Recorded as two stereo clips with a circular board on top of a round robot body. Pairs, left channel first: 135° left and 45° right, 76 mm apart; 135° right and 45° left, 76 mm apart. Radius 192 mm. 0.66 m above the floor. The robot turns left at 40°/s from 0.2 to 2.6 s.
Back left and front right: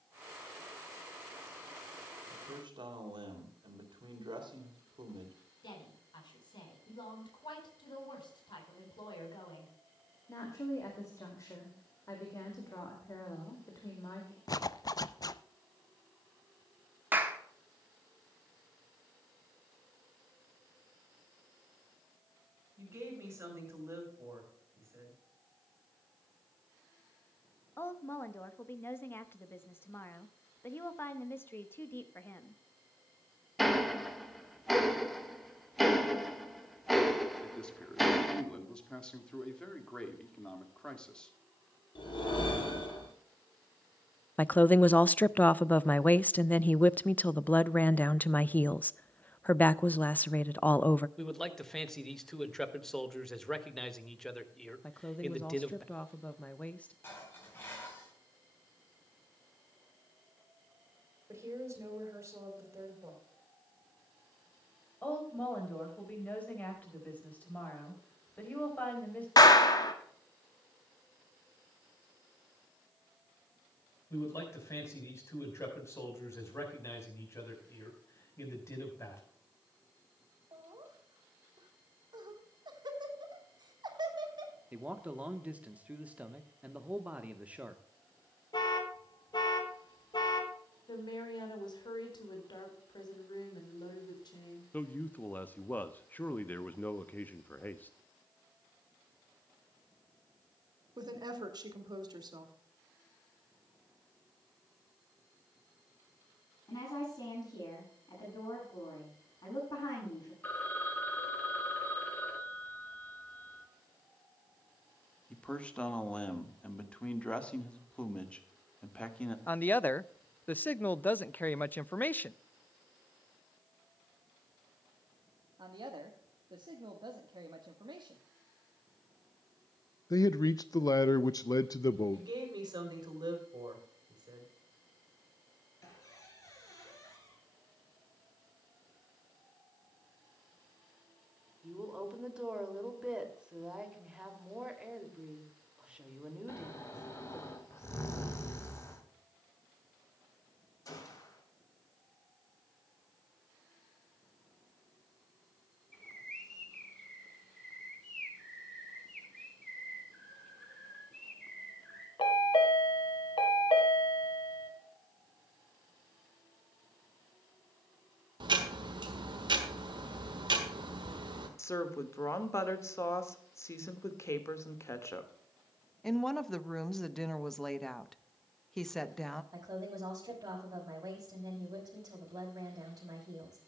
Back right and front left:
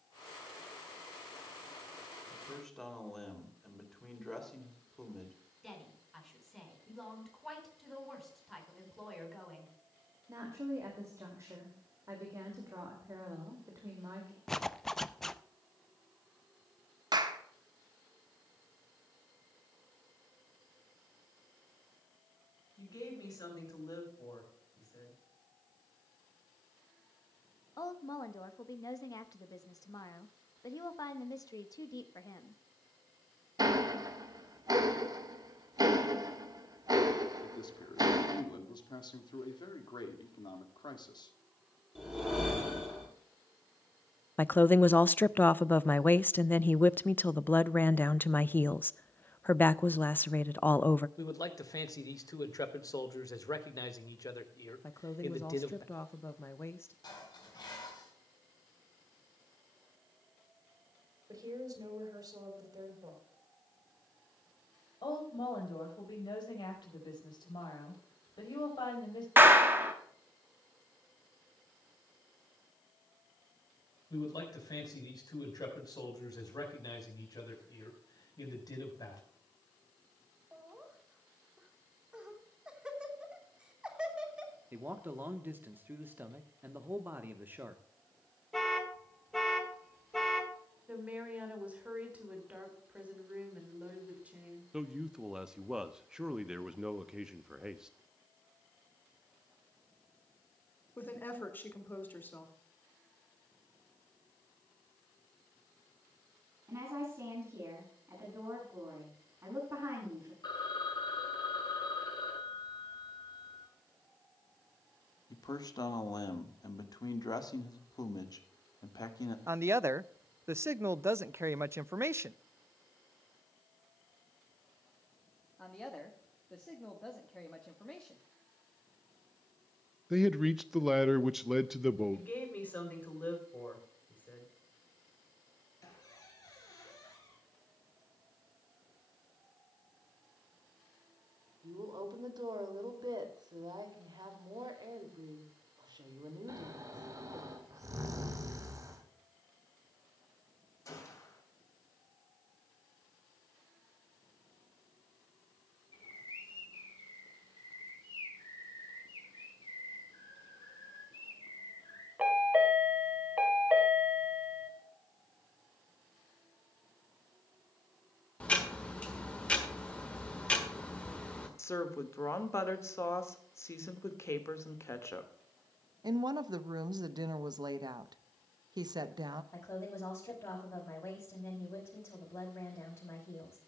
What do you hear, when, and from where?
2.3 s a man speaking: 40° right, 3 m; by 5.3 s 50° right, 3 m
5.6 s a woman speaking: 135° left, 4 m
10.3 s a woman speaking: 90° left, 2.5 m
14.5 s a zipper: 140° left, 0.7 m
17.1 s a clap: 20° left, 1.4 m
22.8 s a woman speaking: 100° right, 6 m
27.8 s a woman speaking: 170° right, 1.2 m
33.6 s ticking: 45° left, 1.8 m
37.4 s a man speaking: 145° right, 2 m
42.0 s a whoosh: 125° left, 5.5 m
44.4 s a woman speaking: 175° right, 0.5 m
51.2 s a man speaking: 145° right, 1.6 m
54.8 s a woman speaking: 165° right, 0.8 m
57.0 s dishes clattering: 165° right, 4 m
61.3 s a woman speaking: 10° left, 4 m
65.0 s a woman speaking: 155° right, 4.5 m
69.4 s a clap: 105° left, 1.8 m
74.1 s a man speaking: 170° right, 5 m
80.5 s laughter: 35° right, 3 m
84.7 s a man speaking: 10° left, 1.2 m
88.5 s an alarm: 140° left, 2.5 m
90.9 s a woman speaking: 115° left, 4 m
94.7 s a man speaking: 115° left, 0.9 m
101.0 s a woman speaking: 70° right, 2.5 m
106.7 s a woman speaking: 95° left, 7.5 m
110.4 s a phone ringing: 160° right, 2.5 m
115.3 s a man speaking: 155° right, 1.6 m
119.5 s a woman speaking: 80° left, 0.5 m
125.6 s a woman speaking: 60° right, 1.5 m
130.1 s a man speaking: 130° left, 0.6 m
132.1 s a woman speaking: 70° right, 3.5 m
135.8 s a squeak: straight behind, 3 m
141.6 s a woman speaking: 30° left, 2.5 m
146.5 s snoring: 85° left, 2 m
150.8 s a gunshot: straight behind, 2.5 m
155.9 s a bird: 140° right, 3.5 m
162.2 s a chime: 115° left, 1.4 m
168.4 s ticking: 60° right, 1.6 m
171.6 s a woman speaking: straight behind, 1.7 m
176.0 s a woman speaking: 50° left, 1.0 m
179.5 s a woman speaking: 90° right, 4.5 m